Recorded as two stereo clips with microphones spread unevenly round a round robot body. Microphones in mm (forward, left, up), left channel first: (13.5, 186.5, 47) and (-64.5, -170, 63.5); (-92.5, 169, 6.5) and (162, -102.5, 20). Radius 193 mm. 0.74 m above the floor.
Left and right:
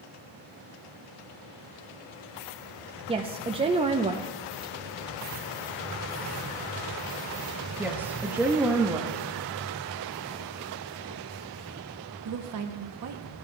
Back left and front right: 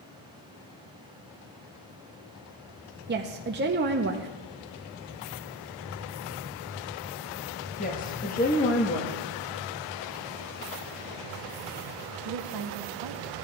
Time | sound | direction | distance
3.1 | a woman speaking | 40° right | 0.6 m
7.8 | a woman speaking | 170° left | 1.0 m
12.2 | a woman speaking | 65° right | 0.8 m